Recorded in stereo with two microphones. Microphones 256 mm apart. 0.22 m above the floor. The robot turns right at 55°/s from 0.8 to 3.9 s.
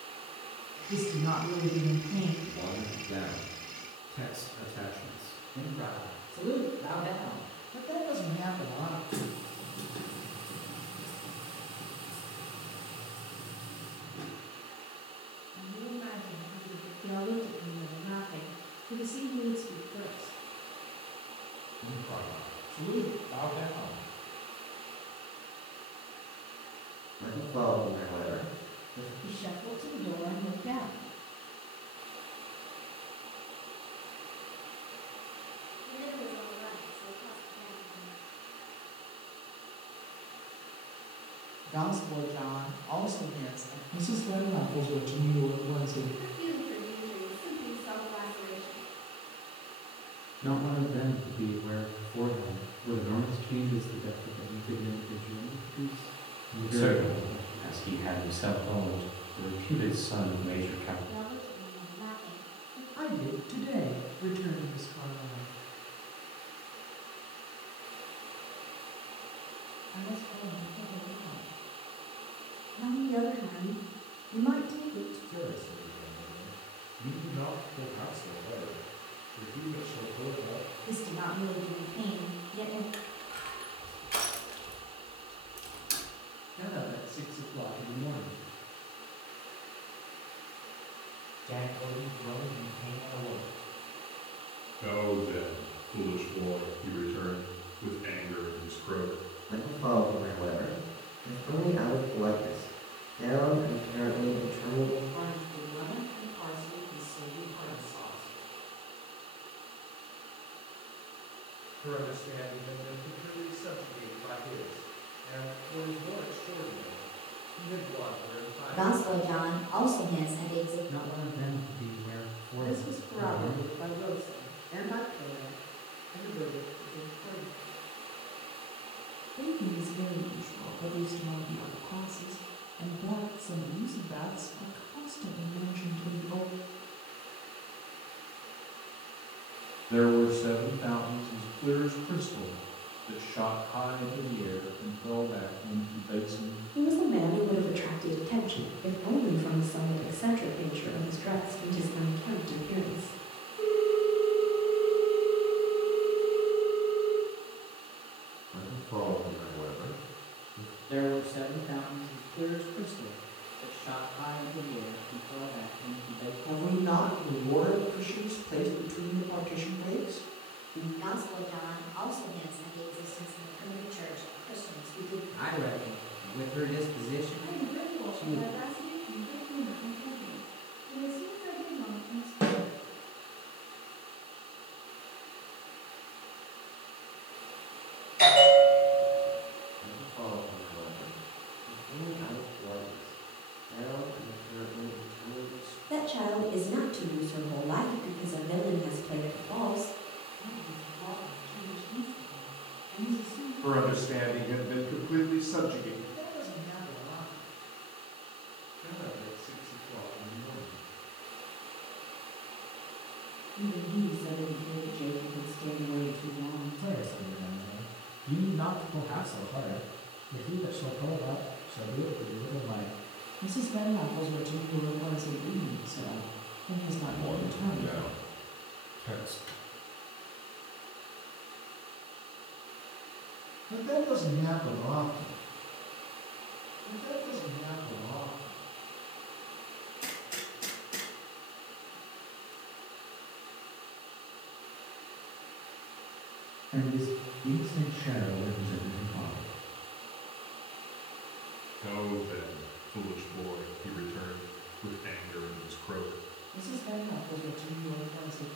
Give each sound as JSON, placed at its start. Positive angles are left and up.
{"t": 0.9, "sound": "a woman speaking", "azimuth_deg": -95, "distance_m": 1.6}
{"t": 2.4, "sound": "a man speaking", "azimuth_deg": 160, "distance_m": 1.8}
{"t": 5.5, "sound": "a man speaking", "side_deg": -35, "distance_m": 1.9}
{"t": 7.7, "sound": "a man speaking", "side_deg": 20, "distance_m": 1.1}
{"t": 9.1, "sound": "a running tap", "side_deg": -65, "distance_m": 2.5}
{"t": 15.5, "sound": "a woman speaking", "side_deg": -25, "distance_m": 1.9}
{"t": 17.0, "sound": "a woman speaking", "side_deg": -35, "distance_m": 2.0}
{"t": 21.8, "sound": "a man speaking", "side_deg": 20, "distance_m": 1.3}
{"t": 27.2, "sound": "a man speaking", "side_deg": -35, "distance_m": 2.0}
{"t": 29.2, "sound": "a woman speaking", "side_deg": -40, "distance_m": 1.7}
{"t": 35.9, "sound": "a woman speaking", "side_deg": -55, "distance_m": 2.0}
{"t": 41.7, "sound": "a woman speaking", "side_deg": -15, "distance_m": 1.0}
{"t": 43.9, "sound": "a woman speaking", "side_deg": -30, "distance_m": 1.5}
{"t": 46.2, "sound": "a woman speaking", "side_deg": -5, "distance_m": 1.9}
{"t": 50.4, "sound": "a man speaking", "side_deg": 25, "distance_m": 1.2}
{"t": 56.7, "sound": "a man speaking", "side_deg": -15, "distance_m": 1.1}
{"t": 61.1, "sound": "a woman speaking", "side_deg": -15, "distance_m": 1.8}
{"t": 63.0, "sound": "a woman speaking", "side_deg": 0, "distance_m": 1.4}
{"t": 69.9, "sound": "a woman speaking", "side_deg": 25, "distance_m": 1.0}
{"t": 72.8, "sound": "a woman speaking", "side_deg": -15, "distance_m": 1.6}
{"t": 75.3, "sound": "a man speaking", "side_deg": -50, "distance_m": 1.5}
{"t": 80.9, "sound": "a woman speaking", "side_deg": -20, "distance_m": 1.3}
{"t": 82.9, "sound": "crushing", "side_deg": -40, "distance_m": 0.7}
{"t": 86.6, "sound": "a man speaking", "side_deg": -30, "distance_m": 2.0}
{"t": 91.5, "sound": "a man speaking", "side_deg": 15, "distance_m": 1.0}
{"t": 94.8, "sound": "a man speaking", "side_deg": -35, "distance_m": 1.5}
{"t": 99.5, "sound": "a man speaking", "side_deg": 10, "distance_m": 1.7}
{"t": 105.1, "sound": "a woman speaking", "side_deg": -10, "distance_m": 1.7}
{"t": 111.8, "sound": "a man speaking", "side_deg": -55, "distance_m": 2.0}
{"t": 118.7, "sound": "a woman speaking", "side_deg": 10, "distance_m": 1.3}
{"t": 120.9, "sound": "a man speaking", "side_deg": -40, "distance_m": 1.3}
{"t": 122.6, "sound": "a woman speaking", "side_deg": 10, "distance_m": 1.4}
{"t": 129.4, "sound": "a woman speaking", "side_deg": 0, "distance_m": 1.5}
{"t": 139.9, "sound": "a man speaking", "side_deg": 15, "distance_m": 1.0}
{"t": 146.8, "sound": "a woman speaking", "side_deg": -30, "distance_m": 1.1}
{"t": 153.6, "sound": "a ringtone", "side_deg": -25, "distance_m": 0.6}
{"t": 158.5, "sound": "a man speaking", "side_deg": -10, "distance_m": 1.3}
{"t": 160.9, "sound": "a man speaking", "side_deg": 30, "distance_m": 1.2}
{"t": 166.4, "sound": "a woman speaking", "side_deg": 40, "distance_m": 1.3}
{"t": 170.9, "sound": "a woman speaking", "side_deg": -5, "distance_m": 1.9}
{"t": 175.3, "sound": "a man speaking", "side_deg": -40, "distance_m": 1.6}
{"t": 177.4, "sound": "a woman speaking", "side_deg": -40, "distance_m": 1.5}
{"t": 182.4, "sound": "a snare drum", "side_deg": -10, "distance_m": 1.7}
{"t": 188.2, "sound": "a bell", "side_deg": -40, "distance_m": 1.7}
{"t": 189.8, "sound": "a man speaking", "side_deg": 20, "distance_m": 1.4}
{"t": 195.9, "sound": "a woman speaking", "side_deg": -25, "distance_m": 1.2}
{"t": 200.3, "sound": "a woman speaking", "side_deg": 5, "distance_m": 1.9}
{"t": 203.6, "sound": "a man speaking", "side_deg": -5, "distance_m": 1.4}
{"t": 206.0, "sound": "a man speaking", "side_deg": -45, "distance_m": 2.0}
{"t": 208.8, "sound": "a man speaking", "side_deg": -60, "distance_m": 2.5}
{"t": 213.6, "sound": "a woman speaking", "side_deg": -10, "distance_m": 1.7}
{"t": 216.8, "sound": "a man speaking", "side_deg": -25, "distance_m": 1.7}
{"t": 223.4, "sound": "a woman speaking", "side_deg": -25, "distance_m": 1.3}
{"t": 227.0, "sound": "a man speaking", "side_deg": -5, "distance_m": 1.1}
{"t": 229.5, "sound": "a microwave", "side_deg": 40, "distance_m": 1.2}
{"t": 233.7, "sound": "a man speaking", "side_deg": -25, "distance_m": 1.8}
{"t": 236.8, "sound": "a man speaking", "side_deg": -30, "distance_m": 1.5}
{"t": 240.0, "sound": "a gunshot", "side_deg": -35, "distance_m": 0.8}
{"t": 246.7, "sound": "a man speaking", "side_deg": -15, "distance_m": 1.1}
{"t": 251.8, "sound": "a man speaking", "side_deg": 0, "distance_m": 1.2}
{"t": 256.5, "sound": "a woman speaking", "side_deg": -35, "distance_m": 1.5}